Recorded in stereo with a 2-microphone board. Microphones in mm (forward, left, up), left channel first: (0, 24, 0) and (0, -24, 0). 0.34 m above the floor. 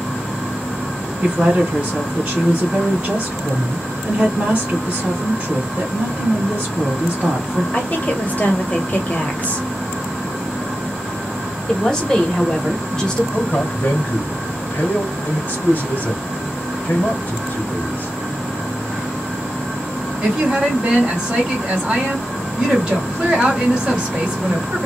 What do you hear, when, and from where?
1.2 s a woman speaking: 25° right (ahead or behind), 1.1 m
7.7 s a woman speaking: 35° left (ahead or behind), 1.1 m
11.7 s a woman speaking: 15° left (ahead or behind), 1.0 m
13.3 s a man speaking: 45° left (ahead or behind), 1.4 m
20.2 s a woman speaking: 15° right (ahead or behind), 2 m